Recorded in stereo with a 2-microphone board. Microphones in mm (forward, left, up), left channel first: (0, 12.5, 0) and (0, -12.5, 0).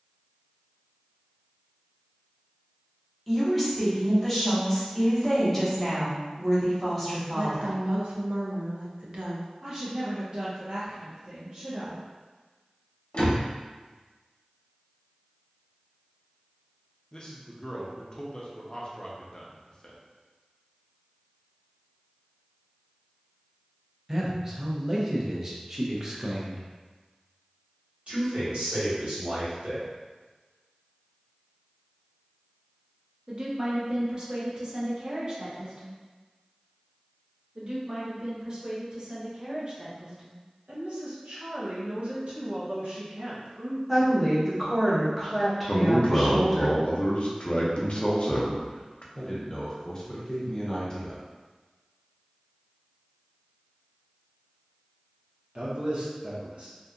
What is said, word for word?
You were speaking of the show Soothing just now, worthy foster Let thy father. mouth murmur like the dove. I should never have done for that kind of thing, should I? This is the girl who told us what Ostrog had done, he said. Heavens, how late it is! She exclaimed. Two things saved his life then. The Duke might have been persuaded to send a carriage that distant. The Duke might have been persuaded to send a carriage that distant. And Missus Charlie knows it too, although she can't prove it. Suddenly the coroner clapped me on the shoulder. Some were drowned while others dragged themselves out. I didn't know, of course, but it gave me an idea. Douglas Douglas.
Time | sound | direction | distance
3.3 | a woman speaking | 5° left (ahead or behind) | 1.2 m
7.3 | a woman speaking | 55° right (ahead or behind) | 0.7 m
9.6 | a woman speaking | 45° right (ahead or behind) | 0.6 m
13.1 | a door slam | 55° left (ahead or behind) | 0.7 m
17.1 | a man speaking | 40° left (ahead or behind) | 0.5 m
24.1 | a man speaking | 25° right (ahead or behind) | 0.6 m
28.1 | a man speaking | 75° right (ahead or behind) | 1.7 m
33.3 | a woman speaking | 45° right (ahead or behind) | 0.8 m
37.5 | a woman speaking | 35° right (ahead or behind) | 0.9 m
40.7 | a woman speaking | 70° right (ahead or behind) | 0.9 m
43.9 | a woman speaking | 15° right (ahead or behind) | 1.0 m
45.7 | a man speaking | 60° left (ahead or behind) | 0.5 m
49.1 | a man speaking | 25° left (ahead or behind) | 0.8 m
55.5 | a man speaking | 65° right (ahead or behind) | 0.9 m